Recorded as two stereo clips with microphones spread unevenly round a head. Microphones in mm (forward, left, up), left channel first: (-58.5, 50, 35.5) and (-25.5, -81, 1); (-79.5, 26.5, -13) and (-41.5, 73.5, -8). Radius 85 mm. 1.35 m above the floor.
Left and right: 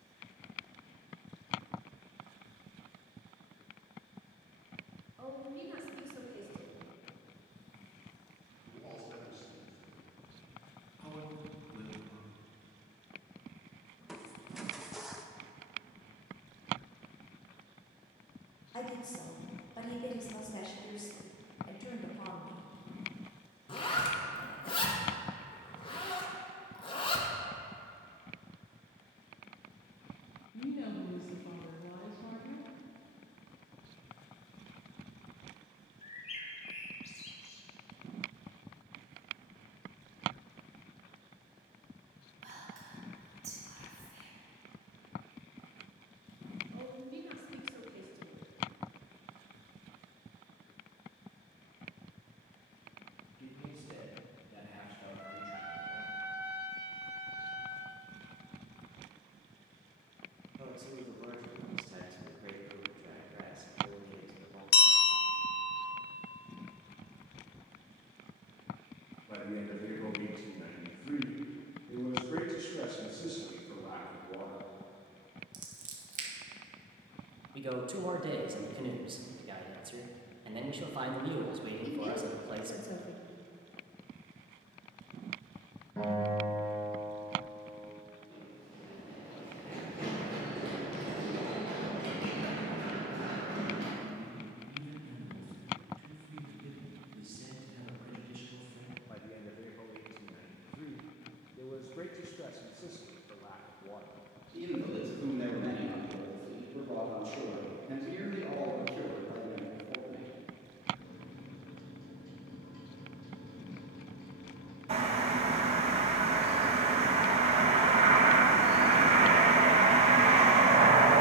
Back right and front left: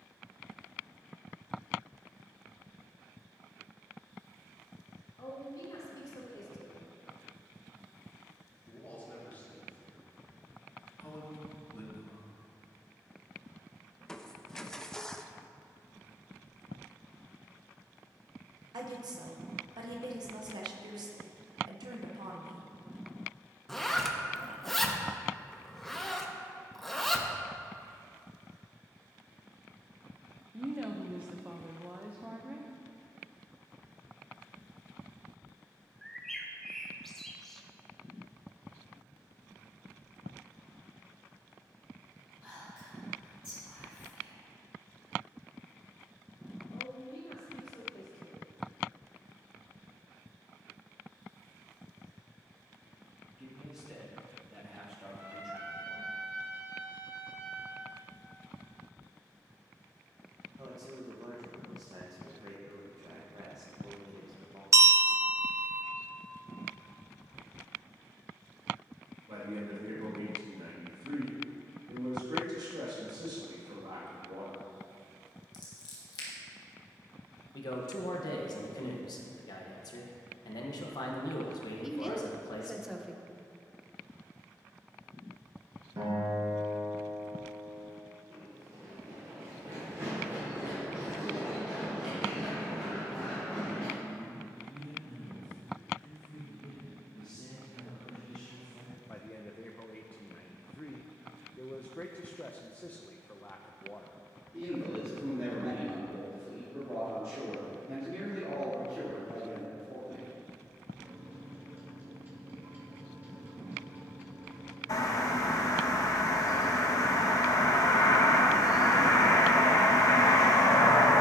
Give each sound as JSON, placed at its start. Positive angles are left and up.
{"t": 5.2, "sound": "a woman speaking", "azimuth_deg": -150, "distance_m": 2.0}
{"t": 8.7, "sound": "a man speaking", "azimuth_deg": 175, "distance_m": 3.0}
{"t": 11.0, "sound": "a man speaking", "azimuth_deg": 180, "distance_m": 2.5}
{"t": 14.0, "sound": "crushing", "azimuth_deg": 155, "distance_m": 0.5}
{"t": 18.7, "sound": "a woman speaking", "azimuth_deg": 35, "distance_m": 1.0}
{"t": 23.7, "sound": "a zipper", "azimuth_deg": 145, "distance_m": 1.0}
{"t": 30.5, "sound": "a woman speaking", "azimuth_deg": 115, "distance_m": 0.8}
{"t": 36.0, "sound": "a bird", "azimuth_deg": 145, "distance_m": 1.1}
{"t": 42.4, "sound": "whispering", "azimuth_deg": -30, "distance_m": 3.0}
{"t": 46.7, "sound": "a woman speaking", "azimuth_deg": -80, "distance_m": 0.9}
{"t": 53.4, "sound": "a man speaking", "azimuth_deg": 130, "distance_m": 3.0}
{"t": 55.2, "sound": "a trumpet", "azimuth_deg": 15, "distance_m": 1.2}
{"t": 60.6, "sound": "a man speaking", "azimuth_deg": -10, "distance_m": 1.2}
{"t": 64.7, "sound": "a bell", "azimuth_deg": 90, "distance_m": 0.7}
{"t": 69.3, "sound": "a man speaking", "azimuth_deg": 40, "distance_m": 2.5}
{"t": 75.5, "sound": "scissors", "azimuth_deg": -100, "distance_m": 1.3}
{"t": 77.5, "sound": "a man speaking", "azimuth_deg": -130, "distance_m": 1.2}
{"t": 81.8, "sound": "a woman speaking", "azimuth_deg": 135, "distance_m": 1.1}
{"t": 86.0, "sound": "a guitar", "azimuth_deg": 35, "distance_m": 3.0}
{"t": 88.3, "sound": "running footsteps", "azimuth_deg": 30, "distance_m": 3.5}
{"t": 94.0, "sound": "a man speaking", "azimuth_deg": -70, "distance_m": 1.5}
{"t": 99.1, "sound": "a man speaking", "azimuth_deg": 165, "distance_m": 0.7}
{"t": 104.5, "sound": "a man speaking", "azimuth_deg": -20, "distance_m": 3.0}
{"t": 111.0, "sound": "a microwave", "azimuth_deg": 105, "distance_m": 2.5}
{"t": 114.9, "sound": "a bird", "azimuth_deg": -125, "distance_m": 0.8}